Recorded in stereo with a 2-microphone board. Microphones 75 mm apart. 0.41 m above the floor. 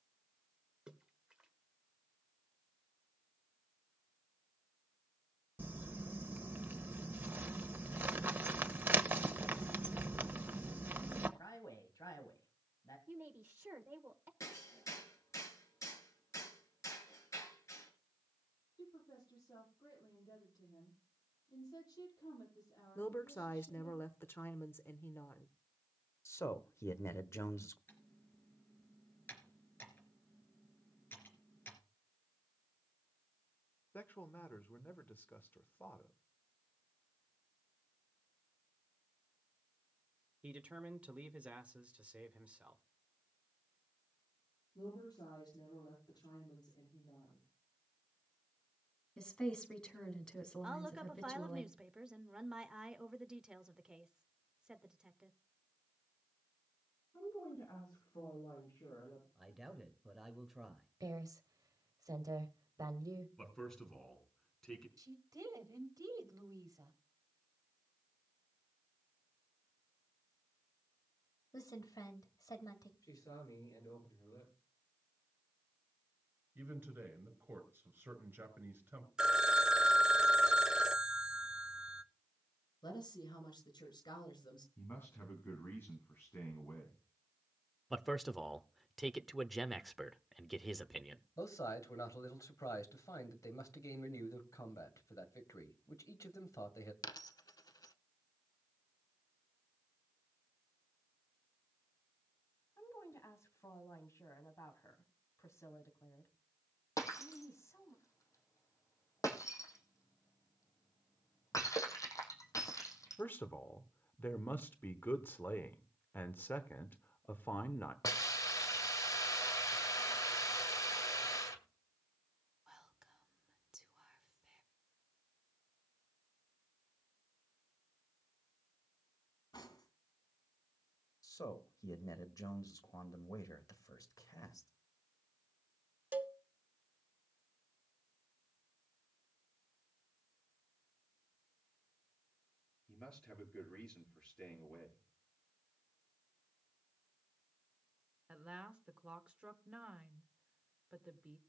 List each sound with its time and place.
0.9 s a splash: 15° right (ahead or behind), 1.5 m
5.6 s crumpling: 25° right (ahead or behind), 1.0 m
11.4 s a man speaking: 55° left (ahead or behind), 2.5 m
13.1 s a woman speaking: 30° right (ahead or behind), 1.1 m
14.4 s hammering: 45° left (ahead or behind), 6 m
18.8 s a woman speaking: 60° left (ahead or behind), 10 m
22.9 s a woman speaking: 30° left (ahead or behind), 0.9 m
26.2 s a man speaking: 40° left (ahead or behind), 1.0 m
27.9 s typing on a keyboard: 25° left (ahead or behind), 3.5 m
33.9 s a man speaking: 25° left (ahead or behind), 1.1 m
40.4 s a man speaking: 20° right (ahead or behind), 1.2 m
44.8 s a woman speaking: 65° left (ahead or behind), 7 m
49.2 s a woman speaking: 10° left (ahead or behind), 3 m
50.6 s a woman speaking: 10° right (ahead or behind), 1.0 m
57.1 s a woman speaking: 55° left (ahead or behind), 6 m
59.4 s a man speaking: 5° right (ahead or behind), 1.4 m
61.0 s a woman speaking: 55° right (ahead or behind), 1.7 m
63.4 s a man speaking: 5° left (ahead or behind), 4 m
65.0 s a woman speaking: 55° right (ahead or behind), 1.9 m
71.5 s a woman speaking: 60° left (ahead or behind), 2.5 m
73.0 s a man speaking: 50° left (ahead or behind), 9 m
76.5 s a man speaking: 30° right (ahead or behind), 4.5 m
79.2 s a phone ringing: 10° right (ahead or behind), 0.6 m
82.8 s a woman speaking: 75° left (ahead or behind), 5 m
84.8 s a man speaking: 30° left (ahead or behind), 3 m
87.9 s a man speaking: centre (ahead or behind), 0.8 m
91.4 s a man speaking: 45° left (ahead or behind), 2.0 m
97.0 s a dropped coin: 60° left (ahead or behind), 0.6 m
102.8 s a woman speaking: 40° left (ahead or behind), 3 m
107.0 s breaking glass: 45° left (ahead or behind), 3 m
113.2 s a man speaking: 25° left (ahead or behind), 0.9 m
118.0 s a hiss: 50° left (ahead or behind), 1.8 m
122.7 s whispering: 10° right (ahead or behind), 0.9 m
129.5 s cutlery clinking: 70° left (ahead or behind), 2 m
131.2 s a man speaking: 55° left (ahead or behind), 1.6 m
136.1 s a cowbell: 25° right (ahead or behind), 0.7 m
142.9 s a man speaking: 10° left (ahead or behind), 5.5 m
148.3 s a woman speaking: 15° right (ahead or behind), 1.3 m